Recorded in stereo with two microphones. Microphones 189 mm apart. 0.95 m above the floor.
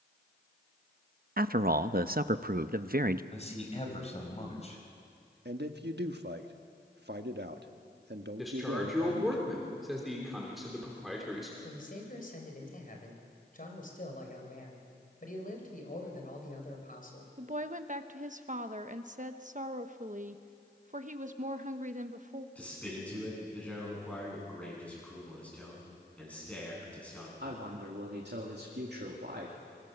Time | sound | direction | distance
1.4 | a man speaking | 50° right (ahead or behind) | 0.7 m
3.3 | a man speaking | 35° left (ahead or behind) | 4.5 m
5.5 | a man speaking | 65° right (ahead or behind) | 1.3 m
8.4 | a man speaking | centre (ahead or behind) | 3 m
11.6 | a man speaking | 45° left (ahead or behind) | 4.5 m
17.4 | a woman speaking | 40° right (ahead or behind) | 1.0 m
22.6 | a man speaking | 5° left (ahead or behind) | 10 m
27.4 | a man speaking | 65° right (ahead or behind) | 2.5 m